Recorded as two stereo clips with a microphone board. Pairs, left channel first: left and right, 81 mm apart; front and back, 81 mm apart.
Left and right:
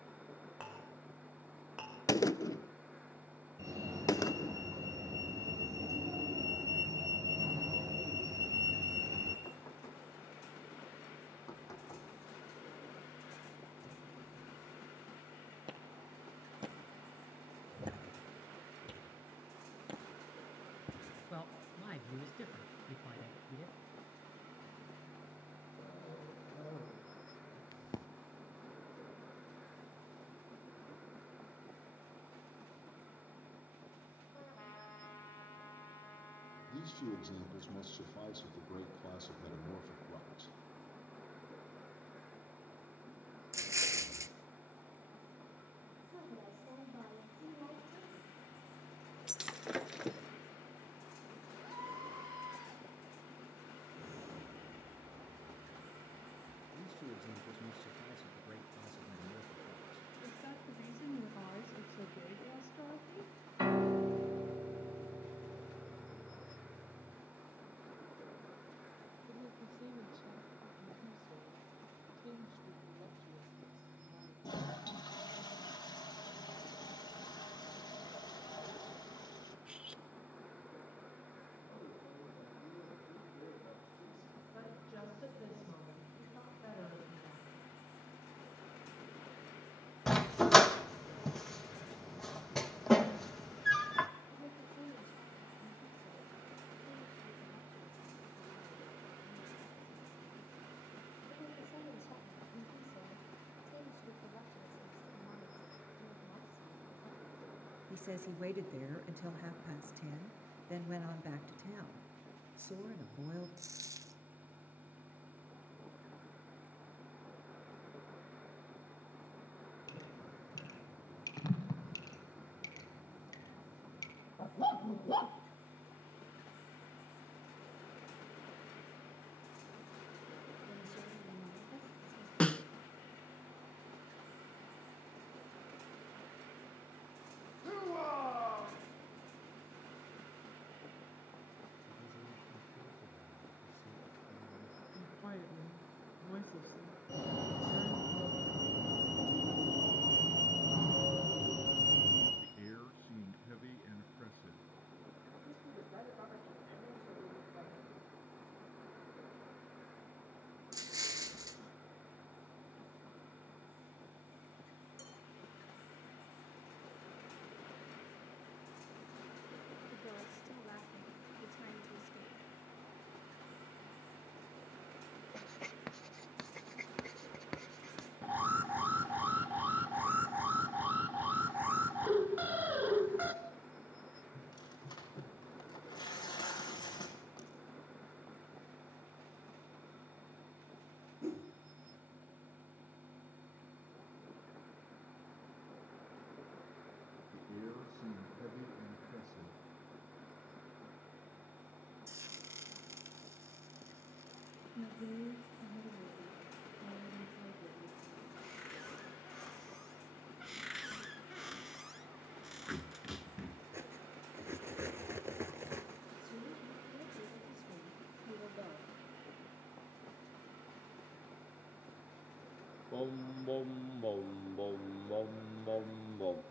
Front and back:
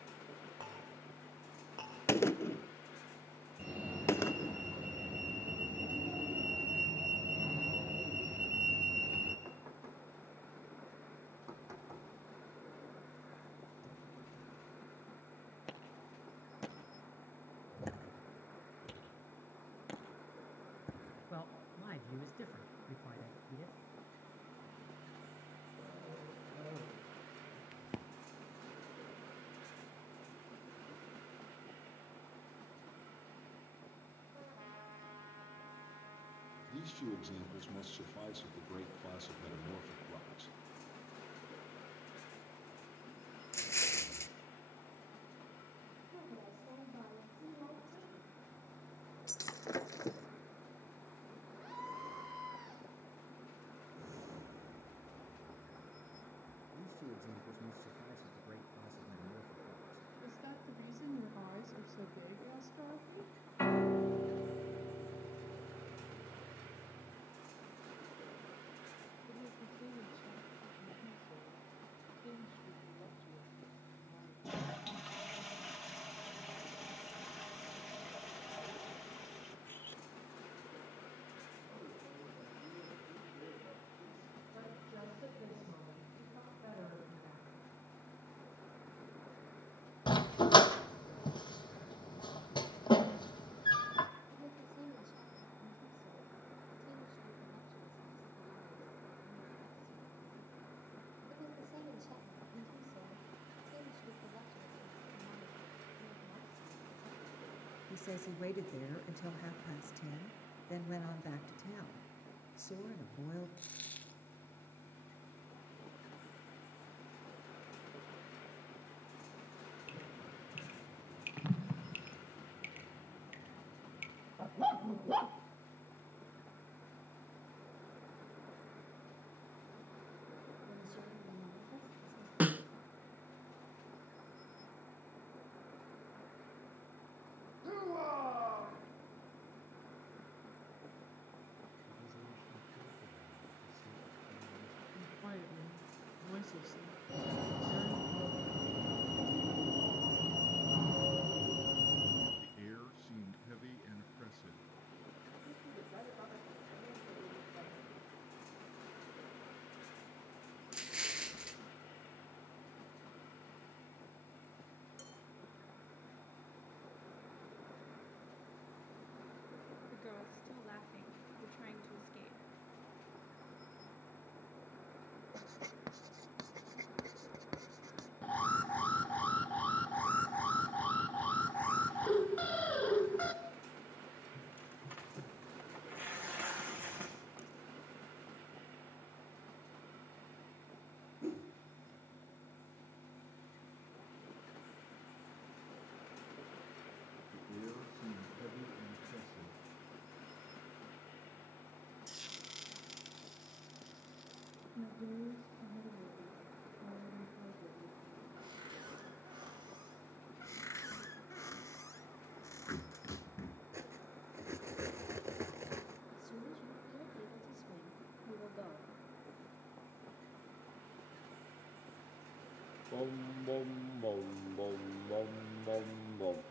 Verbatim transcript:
Well, my view is different, replied Edith. These few examples must suffice at the great class of metamorphic rocks. These two examples must suffice at the great class of metamorphic rocks. Is that the reason your eyes are so big, asked Dorothy? He says he waited there until half past ten, then went on back to town, sore and a boiled... Quietly, noiselessly, the air seemed heavy and oppressive. The girls, still laughing, were trying to escape. The air seemed heavy and oppressive. My gaze unliterally followed and floated with me. See, you feel able to swim. We will go. Boom, boom, boom, boom, boom, boom, boom.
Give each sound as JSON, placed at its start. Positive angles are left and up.
{"t": 0.6, "sound": "a clink", "azimuth_deg": -170, "distance_m": 6.5}
{"t": 2.1, "sound": "a gunshot", "azimuth_deg": 55, "distance_m": 0.6}
{"t": 3.6, "sound": "a fire alarm", "azimuth_deg": -115, "distance_m": 3.5}
{"t": 9.4, "sound": "knocking", "azimuth_deg": 135, "distance_m": 3.5}
{"t": 15.7, "sound": "a clap", "azimuth_deg": -90, "distance_m": 4.0}
{"t": 21.3, "sound": "a man speaking", "azimuth_deg": 30, "distance_m": 1.5}
{"t": 25.8, "sound": "a cough", "azimuth_deg": 130, "distance_m": 5.0}
{"t": 27.7, "sound": "a crack", "azimuth_deg": 100, "distance_m": 1.3}
{"t": 34.3, "sound": "a trumpet", "azimuth_deg": 160, "distance_m": 5.5}
{"t": 36.7, "sound": "a man speaking", "azimuth_deg": 90, "distance_m": 3.0}
{"t": 43.5, "sound": "an explosion", "azimuth_deg": -50, "distance_m": 0.9}
{"t": 46.1, "sound": "a woman speaking", "azimuth_deg": -145, "distance_m": 7.0}
{"t": 49.3, "sound": "breaking glass", "azimuth_deg": -10, "distance_m": 1.0}
{"t": 51.6, "sound": "a scream", "azimuth_deg": -105, "distance_m": 5.5}
{"t": 53.9, "sound": "a whoosh", "azimuth_deg": -135, "distance_m": 3.0}
{"t": 56.7, "sound": "a man speaking", "azimuth_deg": -165, "distance_m": 1.9}
{"t": 60.2, "sound": "a woman speaking", "azimuth_deg": 145, "distance_m": 3.0}
{"t": 63.6, "sound": "a piano", "azimuth_deg": -55, "distance_m": 4.0}
{"t": 69.3, "sound": "a woman speaking", "azimuth_deg": -75, "distance_m": 3.5}
{"t": 74.4, "sound": "a toilet flushing", "azimuth_deg": 95, "distance_m": 2.5}
{"t": 79.7, "sound": "cutlery clinking", "azimuth_deg": -25, "distance_m": 0.8}
{"t": 81.6, "sound": "a man speaking", "azimuth_deg": 120, "distance_m": 8.0}
{"t": 84.5, "sound": "a woman speaking", "azimuth_deg": 165, "distance_m": 9.0}
{"t": 90.1, "sound": "a dog barking", "azimuth_deg": 5, "distance_m": 1.6}
{"t": 94.3, "sound": "a woman speaking", "azimuth_deg": 160, "distance_m": 6.0}
{"t": 101.3, "sound": "a woman speaking", "azimuth_deg": 150, "distance_m": 6.0}
{"t": 107.9, "sound": "a woman speaking", "azimuth_deg": -40, "distance_m": 2.0}
{"t": 113.6, "sound": "a dropped coin", "azimuth_deg": -65, "distance_m": 0.8}
{"t": 119.9, "sound": "dripping", "azimuth_deg": 120, "distance_m": 3.0}
{"t": 124.4, "sound": "a dog barking", "azimuth_deg": 105, "distance_m": 1.4}
{"t": 130.7, "sound": "a woman speaking", "azimuth_deg": 170, "distance_m": 6.5}
{"t": 132.4, "sound": "a snare drum", "azimuth_deg": 145, "distance_m": 0.5}
{"t": 137.6, "sound": "a shout", "azimuth_deg": 170, "distance_m": 4.5}
{"t": 141.9, "sound": "a man speaking", "azimuth_deg": 145, "distance_m": 3.0}
{"t": 144.9, "sound": "a woman speaking", "azimuth_deg": 100, "distance_m": 1.8}
{"t": 147.1, "sound": "a fire alarm", "azimuth_deg": 140, "distance_m": 8.0}
{"t": 152.4, "sound": "a man speaking", "azimuth_deg": 95, "distance_m": 1.1}
{"t": 155.3, "sound": "a man speaking", "azimuth_deg": -140, "distance_m": 6.5}
{"t": 160.7, "sound": "an explosion", "azimuth_deg": -105, "distance_m": 1.7}
{"t": 165.0, "sound": "dishes clattering", "azimuth_deg": 135, "distance_m": 6.0}
{"t": 169.9, "sound": "a woman speaking", "azimuth_deg": 70, "distance_m": 1.5}
{"t": 175.3, "sound": "writing", "azimuth_deg": 170, "distance_m": 0.5}
{"t": 178.2, "sound": "an alarm", "azimuth_deg": -50, "distance_m": 1.4}
{"t": 184.3, "sound": "tearing paper", "azimuth_deg": 115, "distance_m": 3.5}
{"t": 191.2, "sound": "a whoosh", "azimuth_deg": -135, "distance_m": 2.5}
{"t": 197.3, "sound": "a man speaking", "azimuth_deg": -135, "distance_m": 4.0}
{"t": 202.1, "sound": "frying", "azimuth_deg": -100, "distance_m": 1.4}
{"t": 204.8, "sound": "a woman speaking", "azimuth_deg": 140, "distance_m": 4.5}
{"t": 208.3, "sound": "a cupboard door", "azimuth_deg": 170, "distance_m": 3.5}
{"t": 210.4, "sound": "a cupboard door", "azimuth_deg": -5, "distance_m": 0.6}
{"t": 213.7, "sound": "cutlery clinking", "azimuth_deg": -140, "distance_m": 1.4}
{"t": 216.1, "sound": "a woman speaking", "azimuth_deg": -90, "distance_m": 5.0}
{"t": 222.9, "sound": "singing", "azimuth_deg": 35, "distance_m": 0.5}